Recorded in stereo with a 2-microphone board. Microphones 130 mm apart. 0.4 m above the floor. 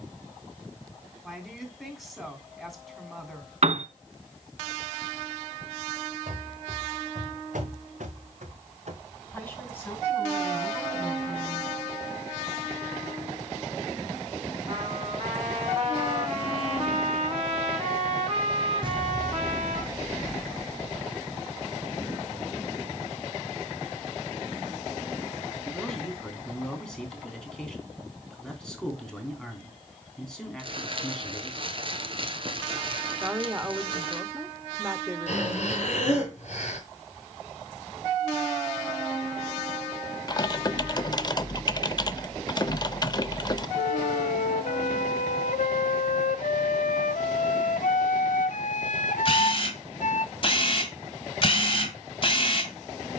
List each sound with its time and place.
1.2 s a woman speaking: centre (ahead or behind), 3 m
3.6 s a piano: 55° right (ahead or behind), 0.9 m
6.3 s running footsteps: 85° right, 3 m; by 9.0 s 55° right (ahead or behind), 3.5 m
9.2 s a woman speaking: 15° left (ahead or behind), 5 m
14.7 s a trumpet: 45° right (ahead or behind), 4 m
18.8 s an explosion: 35° right (ahead or behind), 1.4 m
25.6 s a man speaking: 5° left (ahead or behind), 3 m
30.6 s crumpling: 40° right (ahead or behind), 1.5 m
33.2 s a woman speaking: 15° right (ahead or behind), 0.8 m
35.3 s breathing: 60° left (ahead or behind), 4.5 m
40.3 s typing on a keyboard: 30° left (ahead or behind), 0.5 m
43.8 s a flute: 75° left (ahead or behind), 0.6 m
49.2 s a camera shutter: 40° left (ahead or behind), 1.7 m